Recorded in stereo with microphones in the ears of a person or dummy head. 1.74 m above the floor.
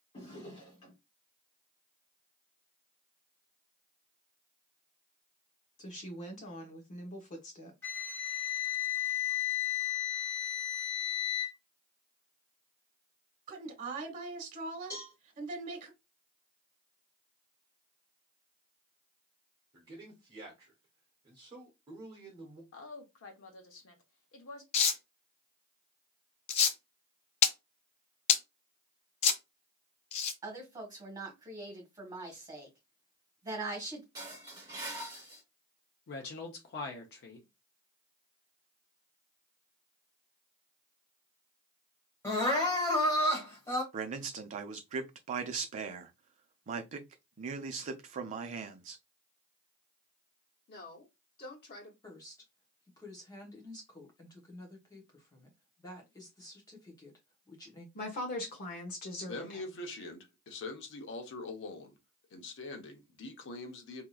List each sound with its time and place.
0.1 s a drawer: 40° left (ahead or behind), 2 m
5.8 s a woman speaking: 50° left (ahead or behind), 1.1 m
7.8 s a flute: 10° left (ahead or behind), 0.8 m
13.5 s a woman speaking: 50° right (ahead or behind), 1.2 m
14.9 s a cowbell: 10° right (ahead or behind), 2.5 m
19.7 s a man speaking: 20° right (ahead or behind), 1.1 m
22.7 s a woman speaking: 75° left (ahead or behind), 1.1 m
24.7 s tearing paper: 35° left (ahead or behind), 0.7 m
30.4 s a woman speaking: 10° right (ahead or behind), 1.9 m
34.1 s dishes clattering: 20° right (ahead or behind), 2 m
36.1 s a man speaking: 55° left (ahead or behind), 0.7 m
42.2 s crying: 25° left (ahead or behind), 1.6 m
43.9 s a man speaking: 35° right (ahead or behind), 0.6 m
50.7 s a woman speaking: 55° left (ahead or behind), 1.4 m
52.0 s a woman speaking: 25° left (ahead or behind), 1.1 m
58.0 s a woman speaking: 60° left (ahead or behind), 1.1 m
59.3 s a man speaking: 65° left (ahead or behind), 0.9 m